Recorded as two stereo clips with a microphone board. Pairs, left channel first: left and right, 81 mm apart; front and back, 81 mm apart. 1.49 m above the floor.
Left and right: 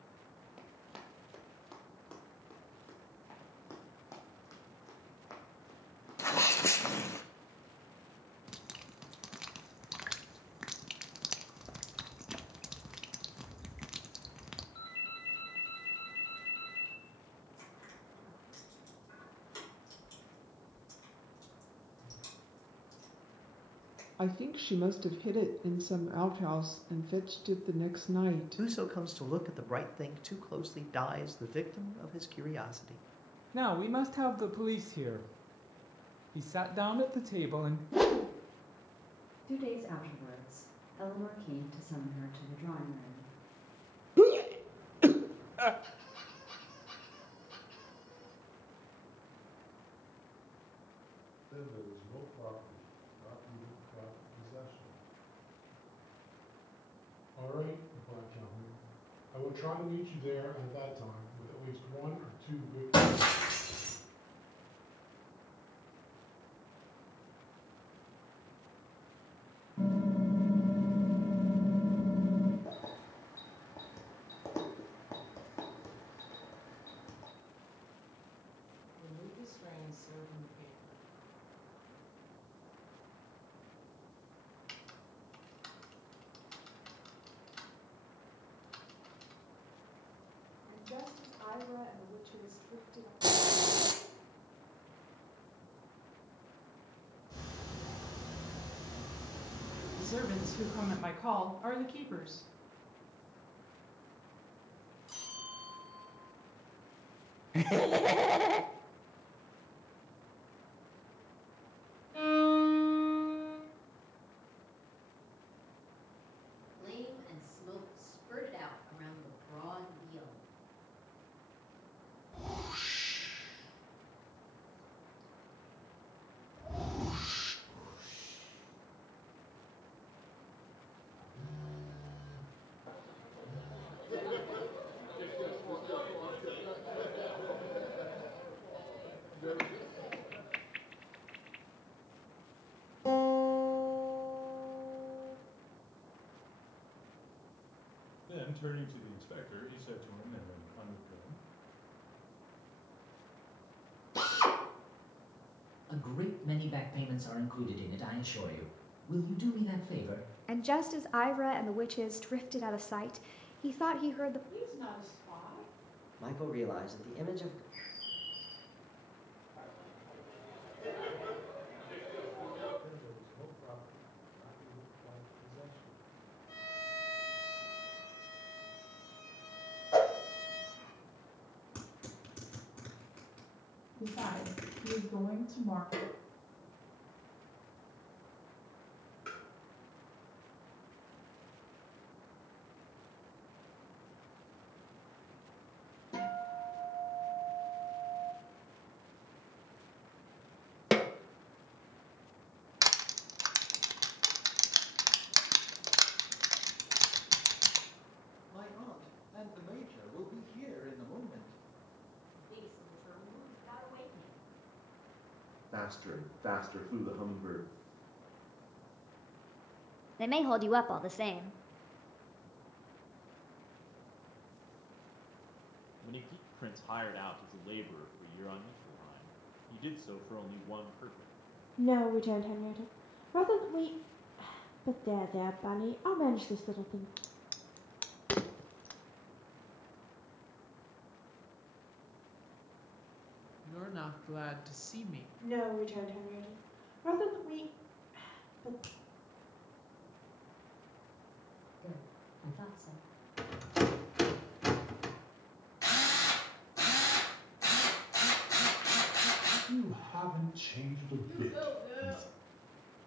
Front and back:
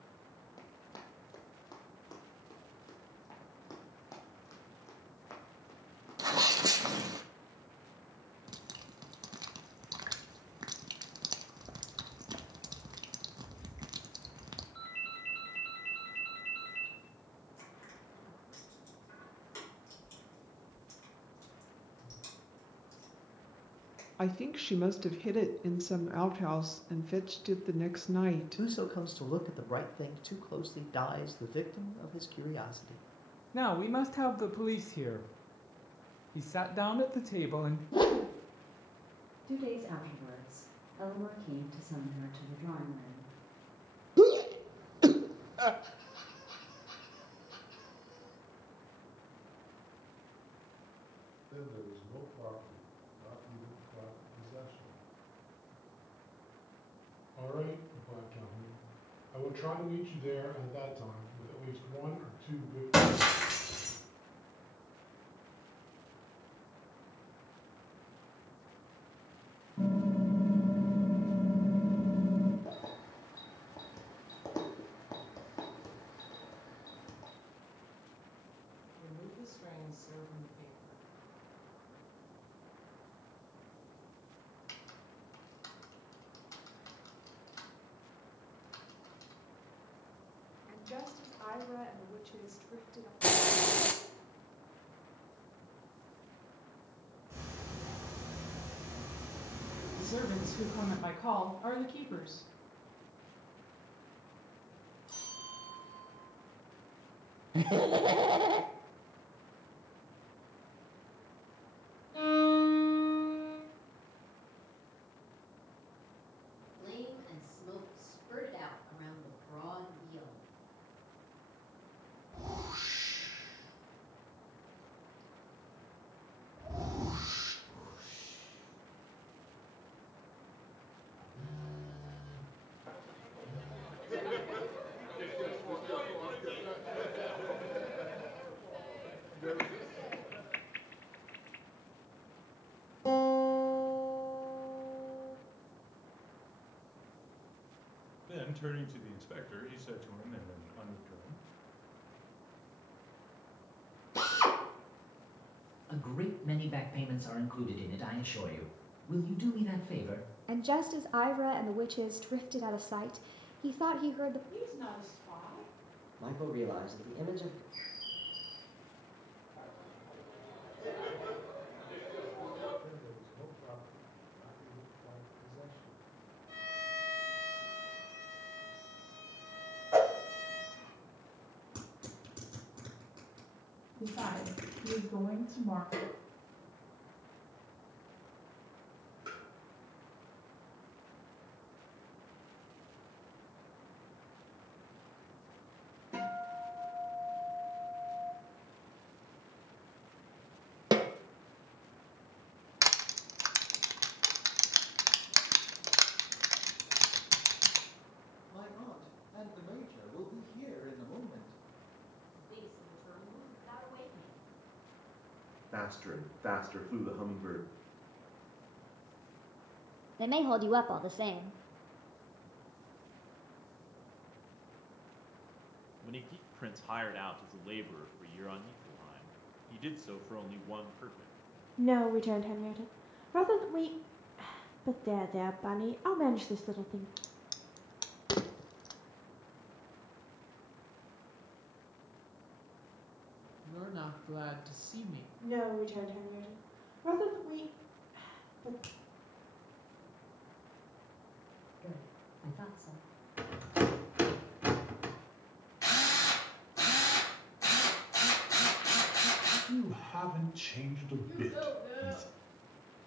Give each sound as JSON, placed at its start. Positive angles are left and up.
{"t": 0.6, "sound": "running footsteps", "azimuth_deg": -15, "distance_m": 2.5}
{"t": 6.2, "sound": "a sneeze", "azimuth_deg": 145, "distance_m": 1.0}
{"t": 8.5, "sound": "dripping", "azimuth_deg": -170, "distance_m": 0.6}
{"t": 14.8, "sound": "a ringtone", "azimuth_deg": 70, "distance_m": 4.0}
{"t": 17.6, "sound": "crushing", "azimuth_deg": 50, "distance_m": 6.5}
{"t": 24.2, "sound": "a woman speaking", "azimuth_deg": -95, "distance_m": 1.0}
{"t": 28.6, "sound": "a man speaking", "azimuth_deg": -5, "distance_m": 1.0}
{"t": 33.5, "sound": "a man speaking", "azimuth_deg": -45, "distance_m": 0.9}
{"t": 37.9, "sound": "a whoosh", "azimuth_deg": 0, "distance_m": 1.2}
{"t": 39.5, "sound": "a woman speaking", "azimuth_deg": 160, "distance_m": 3.5}
{"t": 44.2, "sound": "a shout", "azimuth_deg": -150, "distance_m": 0.6}
{"t": 45.8, "sound": "a squeak", "azimuth_deg": 20, "distance_m": 6.5}
{"t": 51.5, "sound": "a man speaking", "azimuth_deg": 145, "distance_m": 3.5}
{"t": 57.4, "sound": "a man speaking", "azimuth_deg": 70, "distance_m": 5.0}
{"t": 62.9, "sound": "breaking glass", "azimuth_deg": 95, "distance_m": 3.5}
{"t": 69.8, "sound": "typing on a keyboard", "azimuth_deg": 45, "distance_m": 5.0}
{"t": 72.7, "sound": "keys jangling", "azimuth_deg": 40, "distance_m": 2.0}
{"t": 79.0, "sound": "a woman speaking", "azimuth_deg": 50, "distance_m": 5.0}
{"t": 84.7, "sound": "typing on a keyboard", "azimuth_deg": 10, "distance_m": 1.7}
{"t": 90.7, "sound": "a woman speaking", "azimuth_deg": -95, "distance_m": 2.0}
{"t": 93.2, "sound": "a hiss", "azimuth_deg": -70, "distance_m": 0.8}
{"t": 97.3, "sound": "ticking", "azimuth_deg": 125, "distance_m": 3.0}
{"t": 100.0, "sound": "a woman speaking", "azimuth_deg": 15, "distance_m": 2.5}
{"t": 105.1, "sound": "a bell", "azimuth_deg": 0, "distance_m": 3.5}
{"t": 107.5, "sound": "laughter", "azimuth_deg": 180, "distance_m": 0.8}
{"t": 112.1, "sound": "a violin", "azimuth_deg": 30, "distance_m": 5.0}
{"t": 116.8, "sound": "a woman speaking", "azimuth_deg": 30, "distance_m": 7.0}
{"t": 122.3, "sound": "a whoosh", "azimuth_deg": -175, "distance_m": 1.2}
{"t": 127.7, "sound": "a whoosh", "azimuth_deg": 55, "distance_m": 5.5}
{"t": 131.3, "sound": "a phone buzzing", "azimuth_deg": 75, "distance_m": 4.5}
{"t": 132.9, "sound": "laughter", "azimuth_deg": 85, "distance_m": 0.8}
{"t": 139.6, "sound": "a crack", "azimuth_deg": -20, "distance_m": 0.6}
{"t": 143.1, "sound": "a guitar", "azimuth_deg": 40, "distance_m": 2.0}
{"t": 148.3, "sound": "a man speaking", "azimuth_deg": 85, "distance_m": 2.0}
{"t": 154.2, "sound": "a drill", "azimuth_deg": 50, "distance_m": 2.0}
{"t": 155.9, "sound": "a man speaking", "azimuth_deg": 65, "distance_m": 2.5}
{"t": 160.5, "sound": "a woman speaking", "azimuth_deg": 170, "distance_m": 0.9}
{"t": 164.5, "sound": "a woman speaking", "azimuth_deg": 50, "distance_m": 6.0}
{"t": 166.2, "sound": "a man speaking", "azimuth_deg": 175, "distance_m": 2.0}
{"t": 167.7, "sound": "a bird", "azimuth_deg": 20, "distance_m": 4.0}
{"t": 169.6, "sound": "laughter", "azimuth_deg": 20, "distance_m": 7.0}
{"t": 172.8, "sound": "a man speaking", "azimuth_deg": 35, "distance_m": 6.5}
{"t": 176.5, "sound": "a violin", "azimuth_deg": 140, "distance_m": 2.0}
{"t": 179.9, "sound": "a whoosh", "azimuth_deg": 125, "distance_m": 1.4}
{"t": 181.8, "sound": "tearing paper", "azimuth_deg": 165, "distance_m": 4.0}
{"t": 184.0, "sound": "a woman speaking", "azimuth_deg": 60, "distance_m": 3.0}
{"t": 185.9, "sound": "a snare drum", "azimuth_deg": 50, "distance_m": 7.0}
{"t": 189.3, "sound": "tapping", "azimuth_deg": 170, "distance_m": 3.5}
{"t": 196.1, "sound": "a guitar", "azimuth_deg": 120, "distance_m": 2.5}
{"t": 200.9, "sound": "a snare drum", "azimuth_deg": 180, "distance_m": 0.7}
{"t": 202.8, "sound": "crushing", "azimuth_deg": -130, "distance_m": 0.6}
{"t": 208.5, "sound": "a man speaking", "azimuth_deg": 15, "distance_m": 3.5}
{"t": 212.3, "sound": "a woman speaking", "azimuth_deg": 40, "distance_m": 6.5}
{"t": 215.7, "sound": "a man speaking", "azimuth_deg": -115, "distance_m": 2.5}
{"t": 220.2, "sound": "a woman speaking", "azimuth_deg": 175, "distance_m": 0.7}
{"t": 226.0, "sound": "a man speaking", "azimuth_deg": 100, "distance_m": 0.8}
{"t": 231.8, "sound": "a woman speaking", "azimuth_deg": 90, "distance_m": 0.7}
{"t": 237.2, "sound": "a crack", "azimuth_deg": 20, "distance_m": 0.6}
{"t": 243.6, "sound": "a woman speaking", "azimuth_deg": 175, "distance_m": 1.3}
{"t": 245.4, "sound": "a woman speaking", "azimuth_deg": 165, "distance_m": 4.5}
{"t": 248.8, "sound": "a finger snap", "azimuth_deg": 60, "distance_m": 3.0}
{"t": 251.8, "sound": "a woman speaking", "azimuth_deg": 65, "distance_m": 2.5}
{"t": 253.4, "sound": "a rattle", "azimuth_deg": -175, "distance_m": 1.1}
{"t": 255.8, "sound": "a drill", "azimuth_deg": 45, "distance_m": 3.5}
{"t": 259.7, "sound": "a man speaking", "azimuth_deg": -100, "distance_m": 2.5}
{"t": 261.2, "sound": "a child speaking", "azimuth_deg": 60, "distance_m": 7.0}